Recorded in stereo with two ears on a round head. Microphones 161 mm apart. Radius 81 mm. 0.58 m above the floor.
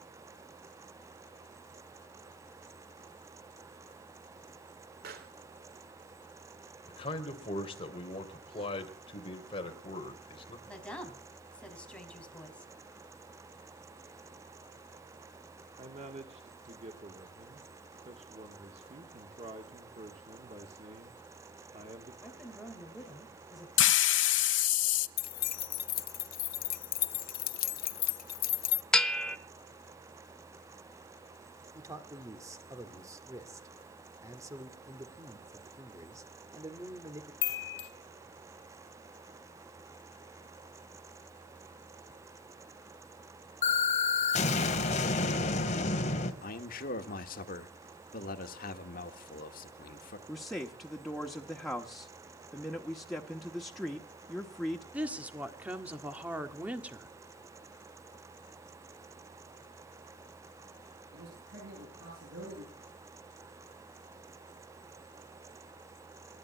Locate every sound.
5.0 s a pop: 55° right (ahead or behind), 2.5 m
6.9 s a man speaking: 30° left (ahead or behind), 3 m
10.7 s a woman speaking: 5° left (ahead or behind), 4 m
15.8 s a man speaking: 40° right (ahead or behind), 1.7 m
22.2 s a woman speaking: centre (ahead or behind), 3 m
23.8 s a hiss: 75° left (ahead or behind), 0.9 m
25.2 s keys jangling: 55° left (ahead or behind), 1.0 m
28.9 s a bell: 5° left (ahead or behind), 0.9 m
31.8 s a man speaking: 20° right (ahead or behind), 1.9 m
37.4 s a chime: 70° left (ahead or behind), 2.5 m
43.6 s an explosion: 40° left (ahead or behind), 2.5 m
46.4 s a man speaking: 50° left (ahead or behind), 1.6 m
50.3 s a man speaking: centre (ahead or behind), 1.1 m
54.9 s a woman speaking: 10° right (ahead or behind), 1.6 m
61.1 s a man speaking: 80° right, 9.5 m